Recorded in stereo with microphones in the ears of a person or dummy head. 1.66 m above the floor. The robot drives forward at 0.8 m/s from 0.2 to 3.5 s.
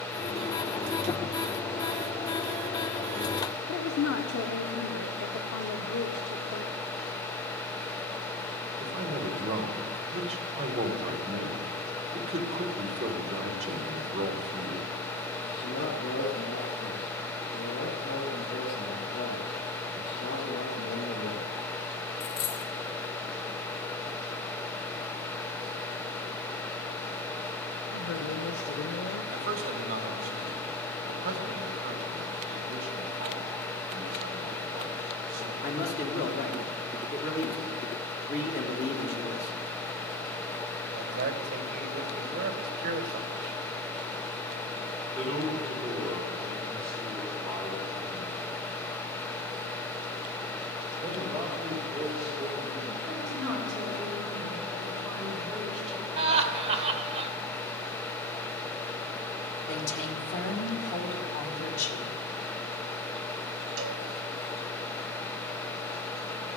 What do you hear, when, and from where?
3.7 s a woman speaking: 75° left (ahead or behind), 1.1 m
8.8 s a man speaking: 30° right (ahead or behind), 1.7 m
15.4 s a man speaking: 60° left (ahead or behind), 2.5 m
22.2 s a dropped coin: 60° left (ahead or behind), 3 m
27.9 s a man speaking: 75° left (ahead or behind), 1.0 m
29.3 s a man speaking: 40° right (ahead or behind), 2.5 m
35.6 s a man speaking: 50° left (ahead or behind), 2.5 m
40.9 s a man speaking: 40° right (ahead or behind), 1.0 m
45.1 s a man speaking: 10° left (ahead or behind), 4.5 m
51.0 s a man speaking: 10° right (ahead or behind), 3 m
53.0 s a woman speaking: 5° left (ahead or behind), 6 m
56.2 s laughter: 30° right (ahead or behind), 1.9 m
59.7 s a woman speaking: 80° left, 2 m
63.8 s a cowbell: 70° right (ahead or behind), 1.4 m